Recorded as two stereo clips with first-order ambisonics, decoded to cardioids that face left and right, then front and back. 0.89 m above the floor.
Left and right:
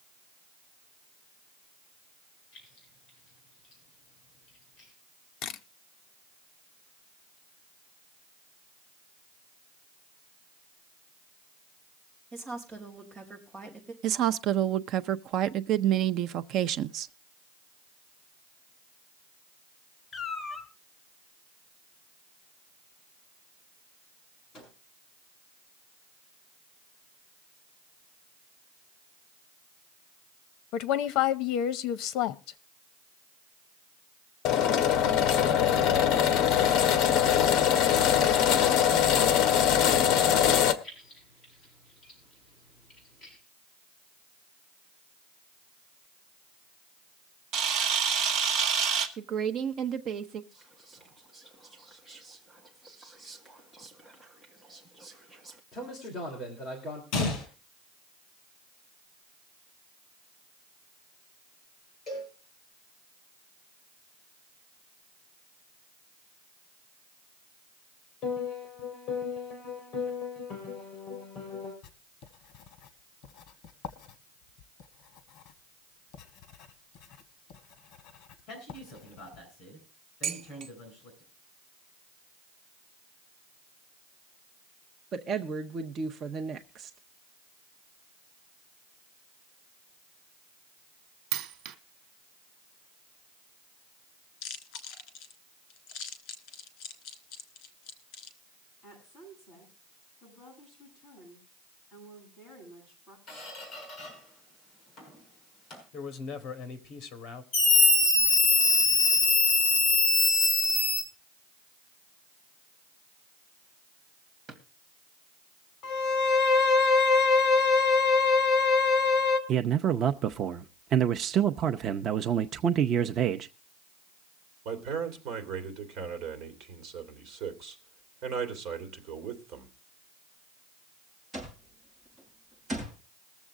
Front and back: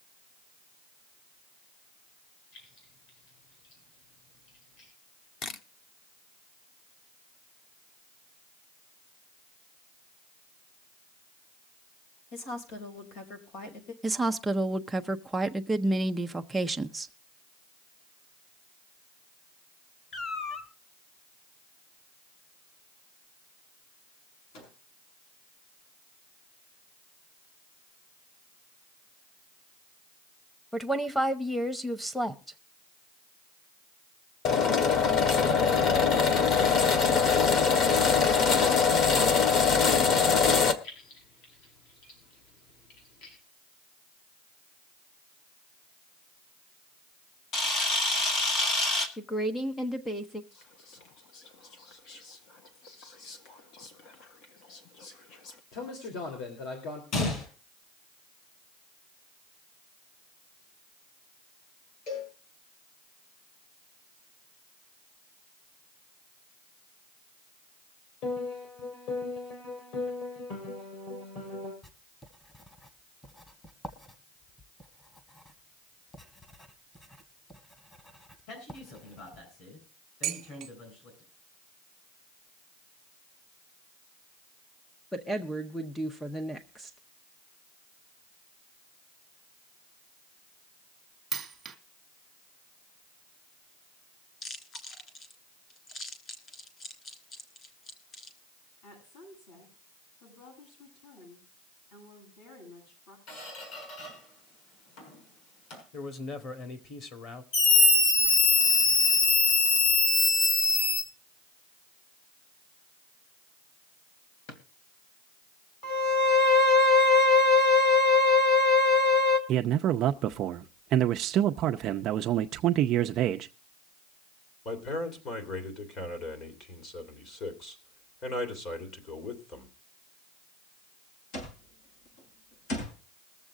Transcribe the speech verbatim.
His hospital would cover quite a good His hospital would cover quite a good many defalcations. For twenty-five years you have slept. Degrading and debasing. Tell Mister Donovan that I've gone... Can't you do something about that, Sid? Then he turned to Von Schlichten. What Edward would do for the next. At sunset, the brothers returned and were very much frightened. There was never any peace around. He had never loved before, and there was still a part of him that was only twenty years of age. My parents migrated to Canada in eighteen seventy-six, and I decided to go with them.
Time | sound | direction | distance
2.5 | keys jangling | 25° left | 7.5 m
5.4 | a camera shutter | 50° left | 0.7 m
12.3 | a woman speaking | 20° right | 3.5 m
14.0 | a woman speaking | 100° right | 0.5 m
20.1 | a cat meowing | 30° left | 0.9 m
24.5 | a microwave | 10° left | 6.5 m
30.7 | a woman speaking | 85° left | 0.8 m
34.5 | a drill | 50° left | 1.1 m
40.8 | keys jangling | 10° left | 5.5 m
47.5 | a camera shutter | 45° right | 1.7 m
49.2 | a woman speaking | 65° right | 1.0 m
50.5 | whispering | 5° right | 1.4 m
55.7 | a man speaking | 10° left | 3.5 m
57.1 | a gunshot | 50° left | 4 m
62.1 | a cowbell | 25° left | 9.5 m
68.2 | a piano | 30° left | 4.5 m
71.8 | writing | 70° left | 1.2 m
78.5 | a man speaking | 30° left | 8.5 m
80.2 | dishes clattering | 130° right | 1.0 m
85.1 | a woman speaking | 80° right | 0.7 m
91.3 | a dropped coin | 110° right | 1.3 m
94.4 | chewing | 60° left | 1.8 m
98.8 | a woman speaking | 10° left | 9.5 m
103.3 | a squeak | 25° left | 6 m
105.9 | a man speaking | 45° left | 1.8 m
107.5 | a scream | 25° left | 7.5 m
114.5 | a drawer | 20° right | 2.5 m
115.8 | a violin | 35° left | 1.6 m
119.5 | a man speaking | 140° right | 0.5 m
124.7 | a man speaking | 50° right | 3 m
131.3 | an alarm clock | 15° right | 6.5 m